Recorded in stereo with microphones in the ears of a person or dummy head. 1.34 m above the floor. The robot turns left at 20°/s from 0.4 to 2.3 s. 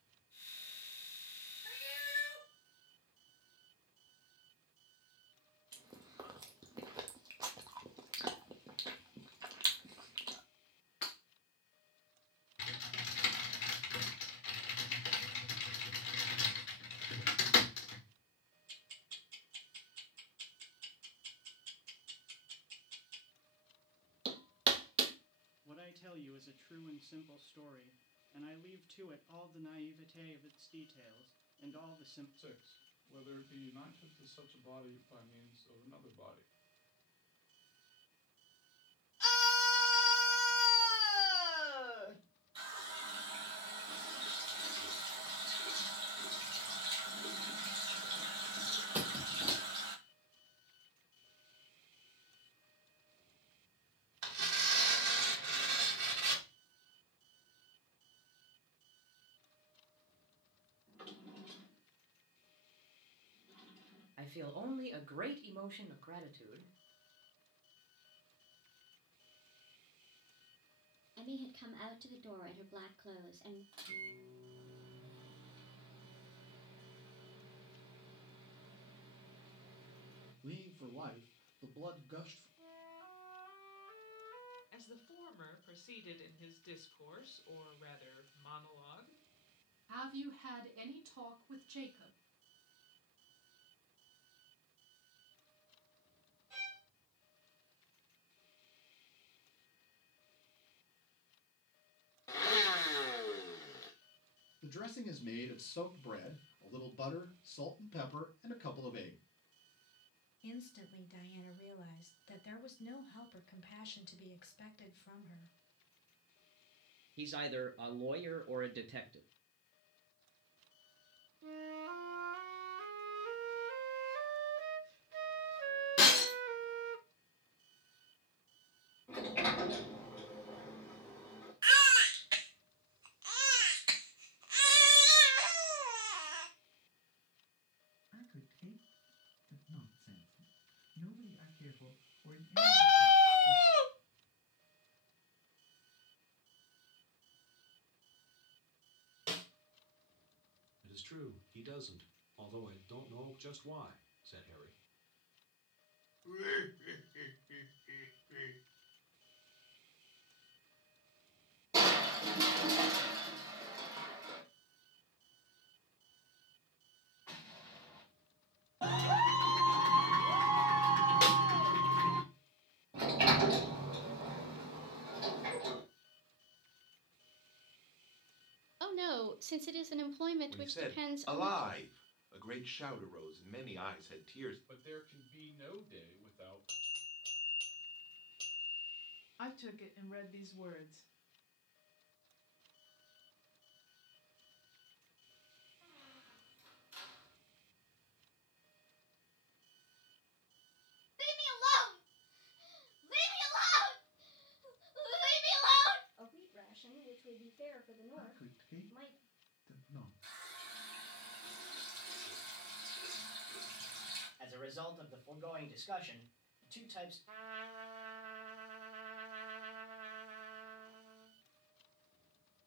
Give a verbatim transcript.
What I tell you is a true and simple story, and I leave to it all the naivete of its details, and all the simple... Six. Whether it be united to such a body by means of another body. I feel only a great emotion of gratitude. Emmy had come out to the door in her black clothes and... Fleeing for life, the blood gushed... As the former proceeded in his discourse, or rather monologue... Have you had any talk with Jacob? The dressing is made of soaked bread, a little butter, salt and pepper, and a couple of eggs. Instantly, Diana realized that there was no help or compassion to be expected from her. He's either a lawyer or a detective. It is true, he doesn't, although I don't know just why, said Harry. Since it is an employment when which said, depends on... Alive! A great shout arose, and many eyes had tears. But there can be no day without... I took it and read these words. Leave me alone! Leave me alone! Leave me alone! A wheat ration, which would be fair for the North, might... No. As a result of the foregoing discussion, two types...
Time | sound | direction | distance
1.6 | a cat meowing | 10° left (ahead or behind) | 2 m
5.7 | chewing | 15° right (ahead or behind) | 0.5 m
11.0 | breaking glass | 25° left (ahead or behind) | 1.4 m
12.6 | typing on a keyboard | 65° left (ahead or behind) | 1.2 m
18.7 | ticking | 70° right (ahead or behind) | 1.9 m
24.2 | hammering | 35° right (ahead or behind) | 0.8 m
25.6 | a man speaking | centre (ahead or behind) | 0.6 m
32.4 | a man speaking | 10° left (ahead or behind) | 2 m
39.2 | a scream | 15° left (ahead or behind) | 1.4 m
42.5 | a running tap | 25° right (ahead or behind) | 1.0 m
49.0 | a squeak | 10° right (ahead or behind) | 0.9 m
54.2 | tearing paper | 75° right (ahead or behind) | 1.8 m
60.9 | a drawer | 10° right (ahead or behind) | 2 m
64.2 | a man speaking | 45° right (ahead or behind) | 1.0 m
71.2 | a woman speaking | 25° right (ahead or behind) | 1.0 m
73.7 | a microwave | 25° right (ahead or behind) | 1.0 m
80.4 | a man speaking | 30° right (ahead or behind) | 0.8 m
82.6 | a flute | 20° right (ahead or behind) | 2.5 m
84.7 | a woman speaking | 70° left (ahead or behind) | 1.1 m
89.9 | a woman speaking | 80° right | 1.4 m
96.5 | a violin | 15° right (ahead or behind) | 2.5 m
102.3 | a blender | 20° left (ahead or behind) | 0.5 m
104.6 | a man speaking | 55° left (ahead or behind) | 1.0 m
110.4 | a woman speaking | 55° left (ahead or behind) | 1.3 m
117.2 | a man speaking | 55° right (ahead or behind) | 0.5 m
121.4 | a flute | 60° right (ahead or behind) | 0.5 m
126.0 | breaking glass | 45° left (ahead or behind) | 1.7 m
129.1 | a sliding door | 10° left (ahead or behind) | 1.9 m
131.6 | a baby crying | 20° right (ahead or behind) | 0.5 m
138.1 | a man speaking | 50° left (ahead or behind) | 2.5 m
142.6 | a scream | 40° left (ahead or behind) | 0.6 m
149.3 | a snare drum | 35° right (ahead or behind) | 1.9 m
150.8 | a man speaking | 75° right (ahead or behind) | 1.9 m
156.2 | laughter | 65° left (ahead or behind) | 1.2 m
161.7 | crushing | 20° right (ahead or behind) | 1.0 m
167.3 | an explosion | 10° left (ahead or behind) | 2 m
168.8 | a clap | 20° right (ahead or behind) | 1.6 m
171.2 | a snare drum | 50° left (ahead or behind) | 2 m
172.9 | a sliding door | 20° right (ahead or behind) | 1.2 m
178.8 | a woman speaking | 55° right (ahead or behind) | 0.5 m
180.5 | a man speaking | 5° left (ahead or behind) | 1.0 m
184.7 | a man speaking | 15° right (ahead or behind) | 2.5 m
186.7 | a bell | 25° right (ahead or behind) | 2.0 m
189.4 | a woman speaking | 55° left (ahead or behind) | 0.8 m
195.8 | a squeak | 10° right (ahead or behind) | 1.1 m
201.2 | a shout | 35° left (ahead or behind) | 1.6 m
206.2 | a woman speaking | 5° left (ahead or behind) | 1.3 m
208.2 | a man speaking | 65° left (ahead or behind) | 0.8 m
210.2 | a running tap | 50° right (ahead or behind) | 1.6 m
214.4 | a man speaking | 10° right (ahead or behind) | 2.0 m
217.3 | a trumpet | 35° right (ahead or behind) | 0.7 m